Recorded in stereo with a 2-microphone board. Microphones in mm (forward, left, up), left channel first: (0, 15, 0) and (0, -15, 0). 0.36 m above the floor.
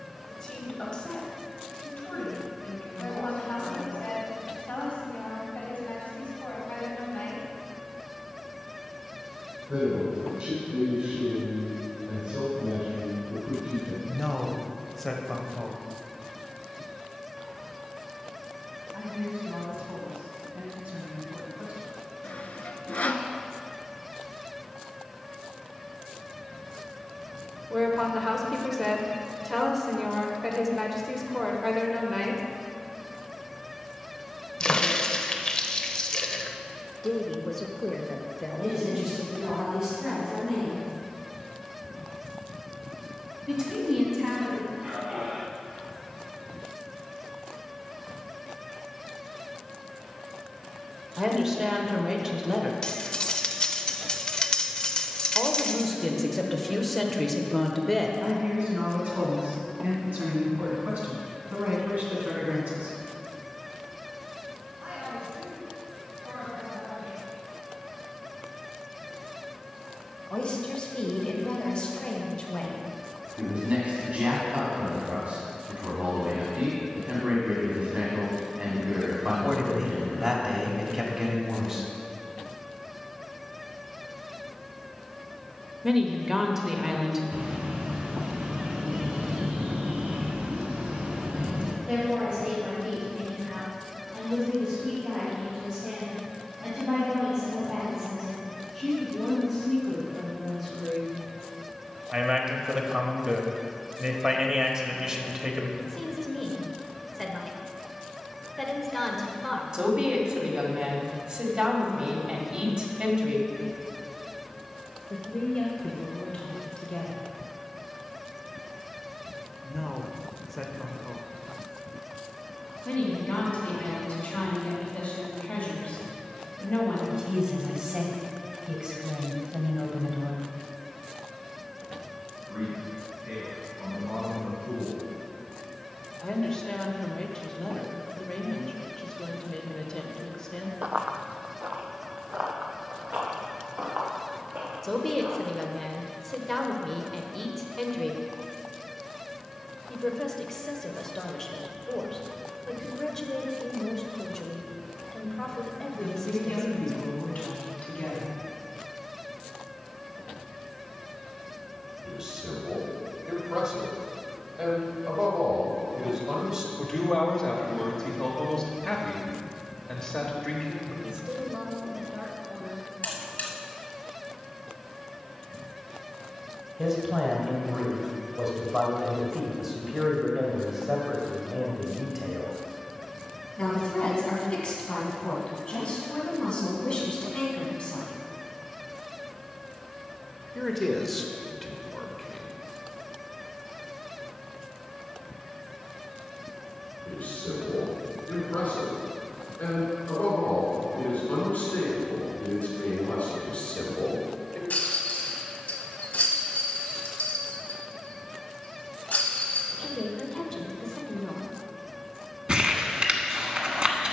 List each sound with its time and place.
0.3 s a woman speaking: 20° left (ahead or behind), 2.0 m; by 4.0 s 65° left (ahead or behind), 3.5 m
3.0 s a woman speaking: 60° left (ahead or behind), 2.5 m
9.7 s a man speaking: 40° right (ahead or behind), 2.5 m
14.1 s a man speaking: 5° left (ahead or behind), 1.2 m
18.9 s a man speaking: 60° right (ahead or behind), 2.5 m
22.2 s sawing: 70° left (ahead or behind), 0.7 m
27.7 s a woman speaking: 5° right (ahead or behind), 1.0 m
34.6 s a crack: 30° left (ahead or behind), 0.7 m
37.0 s a woman speaking: 5° left (ahead or behind), 0.8 m
38.6 s a woman speaking: 25° right (ahead or behind), 3.5 m
43.5 s a woman speaking: 15° right (ahead or behind), 2.5 m
44.8 s a man speaking: 45° right (ahead or behind), 2.5 m
51.2 s a woman speaking: 20° right (ahead or behind), 1.1 m
52.8 s cutlery clinking: 30° left (ahead or behind), 0.6 m
55.4 s a woman speaking: centre (ahead or behind), 0.9 m
58.2 s a man speaking: 65° right (ahead or behind), 3 m
64.8 s a woman speaking: 70° right (ahead or behind), 3.5 m
70.3 s a woman speaking: 35° left (ahead or behind), 1.6 m
73.4 s a man speaking: 55° right (ahead or behind), 2 m
79.3 s a man speaking: 30° right (ahead or behind), 1.4 m
85.8 s a woman speaking: 15° right (ahead or behind), 1.1 m
87.3 s a bird: 60° right (ahead or behind), 1.5 m
91.9 s a woman speaking: 30° right (ahead or behind), 2.5 m
98.7 s a woman speaking: 5° right (ahead or behind), 3.5 m
102.1 s a man speaking: 25° right (ahead or behind), 1.2 m
105.8 s a woman speaking: centre (ahead or behind), 1.1 m
109.7 s a woman speaking: 40° right (ahead or behind), 1.7 m
115.1 s a woman speaking: 35° left (ahead or behind), 1.1 m
119.6 s a man speaking: 5° left (ahead or behind), 0.9 m
122.8 s a woman speaking: 55° left (ahead or behind), 1.8 m
127.1 s a woman speaking: 30° right (ahead or behind), 2.0 m
132.5 s a man speaking: 60° right (ahead or behind), 3 m
136.2 s a woman speaking: 20° left (ahead or behind), 1.1 m
140.8 s running footsteps: 55° right (ahead or behind), 0.5 m; by 145.4 s 80° right, 4 m
144.8 s a woman speaking: 5° left (ahead or behind), 0.9 m
149.9 s a woman speaking: 15° left (ahead or behind), 1.0 m
156.0 s a woman speaking: 55° left (ahead or behind), 3 m
162.0 s a man speaking: 30° right (ahead or behind), 1.8 m
166.8 s a man speaking: 15° left (ahead or behind), 0.9 m
171.0 s a woman speaking: 35° right (ahead or behind), 1.1 m
173.0 s a buzzer: 65° left (ahead or behind), 1.5 m
176.8 s a man speaking: 15° right (ahead or behind), 1.8 m
183.6 s a woman speaking: 35° left (ahead or behind), 3 m
190.6 s a man speaking: 5° left (ahead or behind), 0.9 m
197.1 s a man speaking: 65° left (ahead or behind), 4 m
203.4 s a man speaking: 45° left (ahead or behind), 1.6 m
204.7 s a rattle: 70° left (ahead or behind), 1.3 m
209.8 s a woman speaking: 20° left (ahead or behind), 1.1 m
212.5 s crumpling: 40° right (ahead or behind), 1.1 m